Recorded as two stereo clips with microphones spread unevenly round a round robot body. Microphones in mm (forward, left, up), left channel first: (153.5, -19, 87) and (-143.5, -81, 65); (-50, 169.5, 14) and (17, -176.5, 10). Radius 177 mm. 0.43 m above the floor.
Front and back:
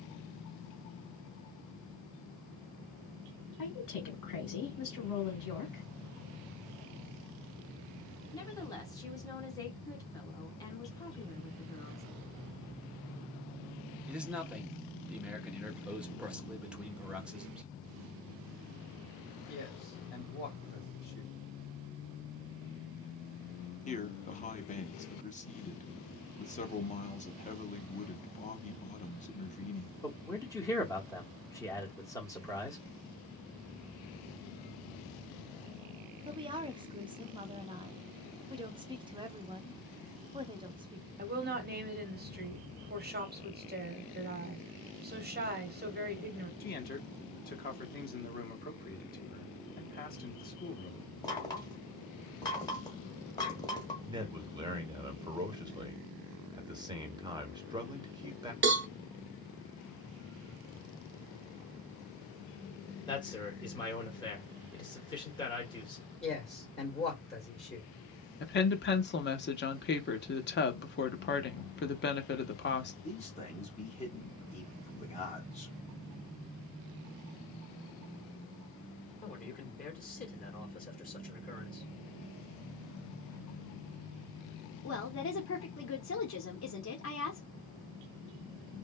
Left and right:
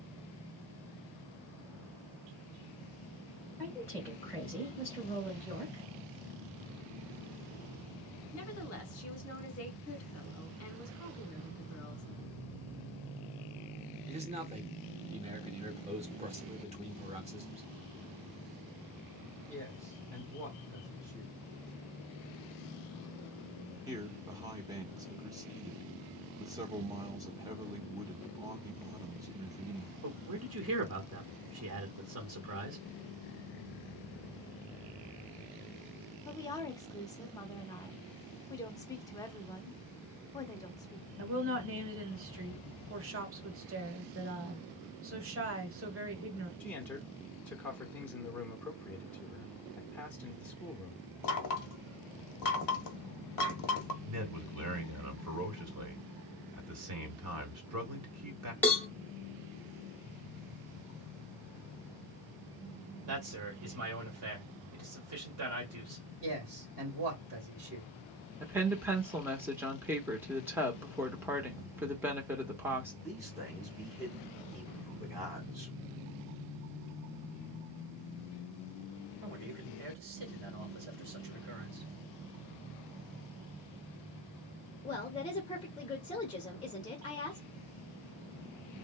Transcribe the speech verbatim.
I didn't take it crazy, Mister Roland York. Nevertheless, she was known as a good fellow and was popular with the girls. It is nothing. The American interposed brusquely between paroxysms. Yes, and what doesn't she? Here, the high banks have receded, with several miles of heavily wooded rocky bottoms intervening. But where did you hear about them? She added with some surprise. But we are exclusive, Mother and I. We don't speak to everyone, or they don't speak. I will not name it in the street, or shops would stare, said I. So shy, so very ignorant. She entered, took off her things in the room appropriated to her, and passed into the schoolroom. Ned was glaring at him ferociously, at the same time struggling to keep back. That, sir, is my own affair. It is sufficient that I do so. Yes, and what does it shoot? I penned a pencil message on paper to the tub before departing, for the benefit of the posse. These things be hidden, even from the gods. I wonder you could bear to sit in that office after such an occurrence. Well, that is a perfectly good syllogism, isn't it? I asked.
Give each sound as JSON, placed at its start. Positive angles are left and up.
{"t": 3.6, "sound": "a woman speaking", "azimuth_deg": 20, "distance_m": 1.4}
{"t": 8.3, "sound": "a woman speaking", "azimuth_deg": 90, "distance_m": 1.2}
{"t": 14.1, "sound": "a man speaking", "azimuth_deg": -100, "distance_m": 0.9}
{"t": 19.5, "sound": "a man speaking", "azimuth_deg": 30, "distance_m": 1.4}
{"t": 23.9, "sound": "a man speaking", "azimuth_deg": -20, "distance_m": 0.8}
{"t": 30.0, "sound": "a man speaking", "azimuth_deg": -65, "distance_m": 1.3}
{"t": 36.2, "sound": "a woman speaking", "azimuth_deg": 165, "distance_m": 0.7}
{"t": 41.2, "sound": "a woman speaking", "azimuth_deg": -120, "distance_m": 1.2}
{"t": 46.6, "sound": "a man speaking", "azimuth_deg": 20, "distance_m": 0.9}
{"t": 51.2, "sound": "knocking", "azimuth_deg": 90, "distance_m": 0.8}
{"t": 54.0, "sound": "a man speaking", "azimuth_deg": -100, "distance_m": 1.2}
{"t": 58.6, "sound": "a cowbell", "azimuth_deg": -175, "distance_m": 0.8}
{"t": 63.1, "sound": "a man speaking", "azimuth_deg": -65, "distance_m": 1.4}
{"t": 66.2, "sound": "a man speaking", "azimuth_deg": -55, "distance_m": 1.7}
{"t": 68.4, "sound": "a woman speaking", "azimuth_deg": 0, "distance_m": 0.8}
{"t": 73.0, "sound": "a man speaking", "azimuth_deg": -15, "distance_m": 1.4}
{"t": 79.2, "sound": "a man speaking", "azimuth_deg": -45, "distance_m": 1.7}
{"t": 84.8, "sound": "a woman speaking", "azimuth_deg": 30, "distance_m": 0.9}